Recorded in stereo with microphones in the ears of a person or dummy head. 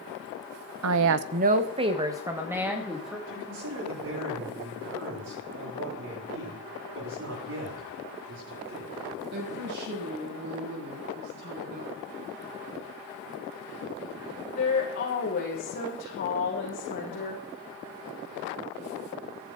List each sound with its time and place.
0.8 s a woman speaking: 80° right, 0.7 m; by 3.2 s 5° right (ahead or behind), 2.5 m
3.3 s a man speaking: 80° right, 9.5 m
9.3 s a woman speaking: 55° right (ahead or behind), 7 m
14.5 s a woman speaking: 45° left (ahead or behind), 5.5 m